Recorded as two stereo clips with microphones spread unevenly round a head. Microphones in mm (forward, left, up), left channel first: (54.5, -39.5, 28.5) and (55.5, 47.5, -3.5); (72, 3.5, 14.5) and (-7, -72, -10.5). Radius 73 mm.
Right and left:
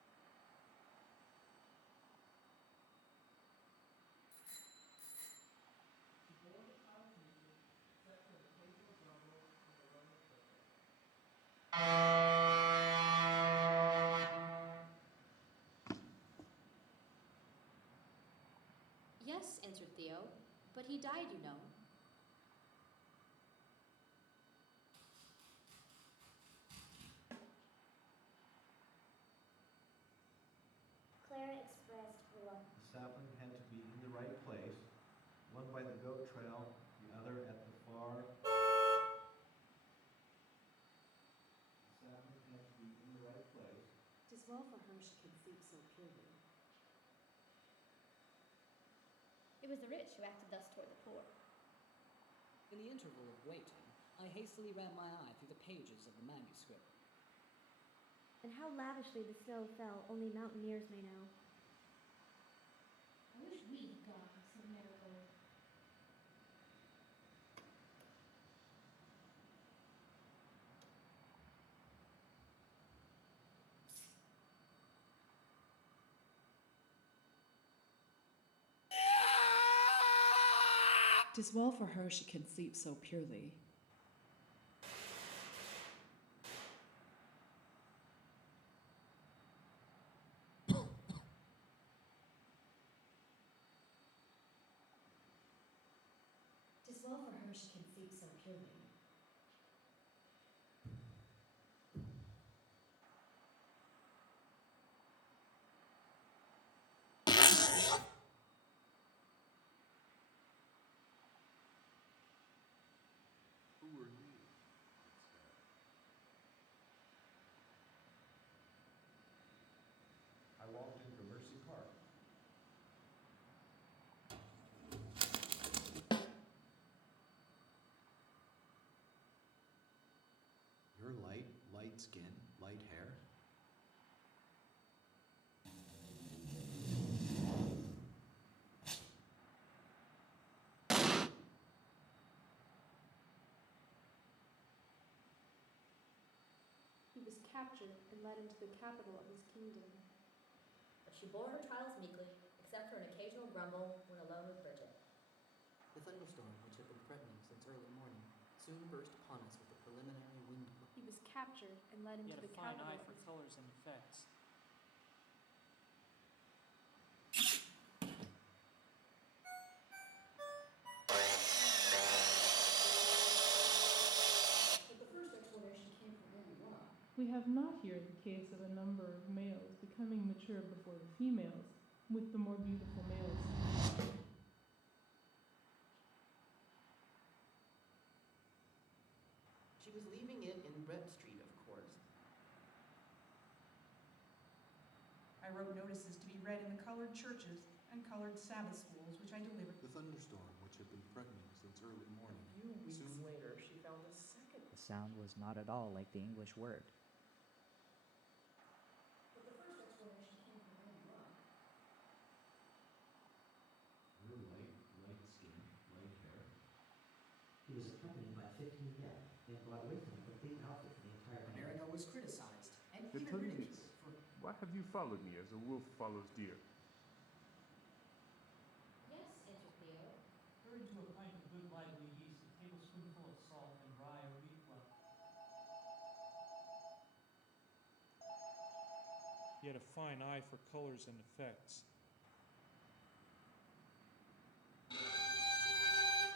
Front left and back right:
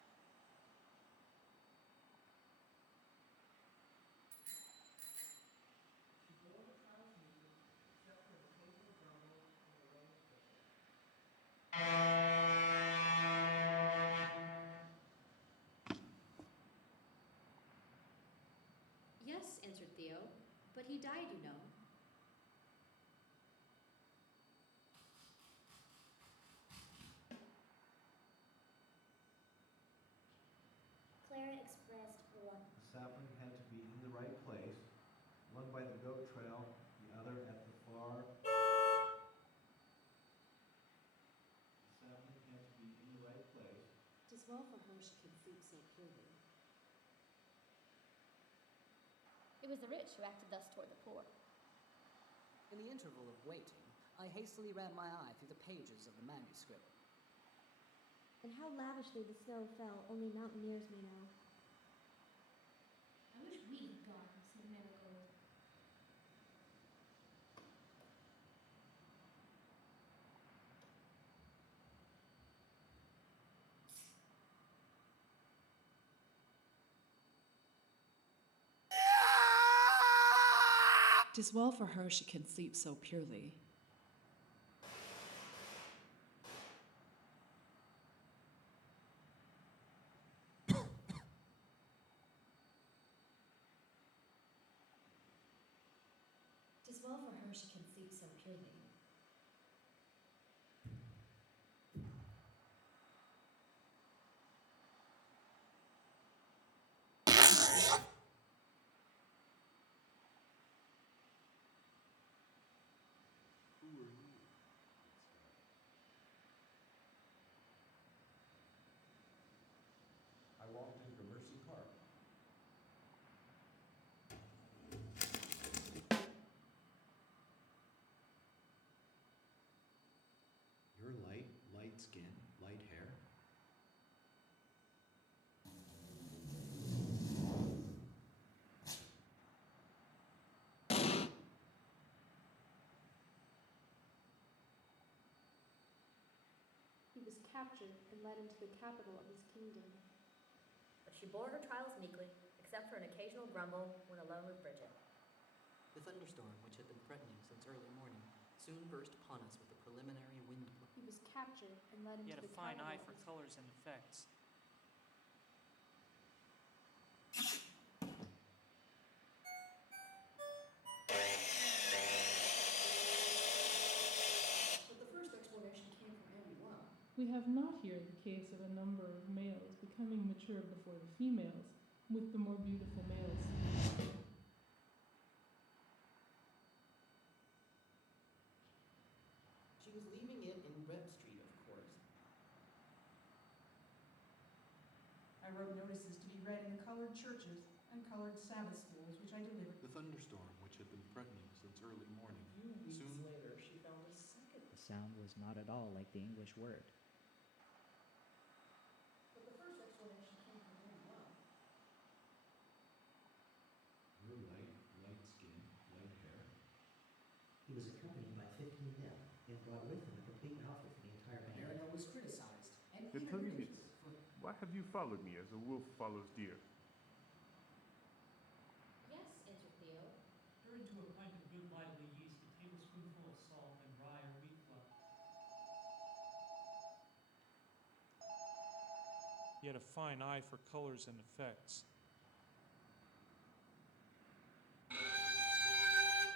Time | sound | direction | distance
4.3 | a bicycle bell | 150° right | 7.5 m
6.1 | a woman speaking | 145° right | 8.5 m
11.7 | a car horn | 50° left | 4.5 m
15.9 | a drawer | 45° right | 0.9 m
19.2 | a woman speaking | 60° left | 2.5 m
24.9 | chopping | 145° left | 6 m
27.3 | a snare drum | 35° left | 2 m
31.2 | a woman speaking | straight behind | 2.5 m
32.8 | a man speaking | 10° right | 7.5 m
38.4 | a car horn | 40° left | 9.5 m
41.8 | a man speaking | 130° right | 7.5 m
44.3 | a woman speaking | 160° left | 2 m
49.6 | a woman speaking | 100° right | 1.7 m
52.7 | a man speaking | 105° right | 1.2 m
58.4 | a woman speaking | 10° right | 1.3 m
63.3 | a woman speaking | 125° right | 6.5 m
67.6 | a pop | 105° left | 2.0 m
71.4 | footsteps | 110° left | 4.5 m
73.9 | a dropped coin | 160° left | 7.5 m
78.9 | a scream | 95° right | 0.6 m
81.3 | a woman speaking | 120° right | 0.9 m
84.8 | a gunshot | 110° left | 4 m
90.7 | a cough | 55° right | 0.9 m
96.8 | a woman speaking | 115° right | 5.5 m
100.8 | a thud | 175° right | 3 m
107.3 | a zipper | 75° right | 0.6 m
113.8 | a man speaking | 25° left | 1.7 m
120.6 | a man speaking | 20° right | 6 m
124.3 | a cupboard door | 65° left | 1.2 m
126.1 | a snare drum | 50° right | 1.1 m
130.9 | a man speaking | 50° left | 2.5 m
135.7 | tape being pulled | 10° right | 3 m
140.9 | an explosion | 25° left | 0.7 m
147.2 | a woman speaking | 155° left | 2 m
151.1 | a woman speaking | 65° right | 3.5 m
155.9 | a man speaking | 45° right | 2.5 m
161.0 | a woman speaking | 15° right | 2.5 m
162.3 | a man speaking | 55° right | 1.6 m
167.3 | a squeak | 115° left | 0.7 m
169.4 | a ringtone | 170° left | 3 m
171.1 | sawing | 85° left | 0.9 m
174.9 | a woman speaking | 125° right | 4 m
177.2 | a woman speaking | straight behind | 1.1 m
182.6 | a whoosh | 45° left | 3 m
184.0 | a snare drum | 35° left | 3 m
189.8 | a man speaking | 10° left | 4 m
195.4 | a woman speaking | straight ahead | 5.5 m
199.8 | a man speaking | 40° right | 2.5 m
202.3 | a woman speaking | 25° left | 3.5 m
204.7 | a man speaking | 50° left | 0.5 m
209.3 | a woman speaking | 140° left | 5.5 m
214.2 | a man speaking | 160° right | 9.5 m
217.7 | a man speaking | 175° right | 8.5 m
221.4 | a man speaking | straight ahead | 7 m
223.1 | a man speaking | 35° right | 0.9 m
229.0 | a woman speaking | 105° right | 3.5 m
230.6 | a man speaking | 170° right | 6 m
234.9 | a phone ringing | 115° right | 4.5 m
239.6 | a man speaking | 115° right | 0.7 m
244.9 | a violin | 60° right | 5.5 m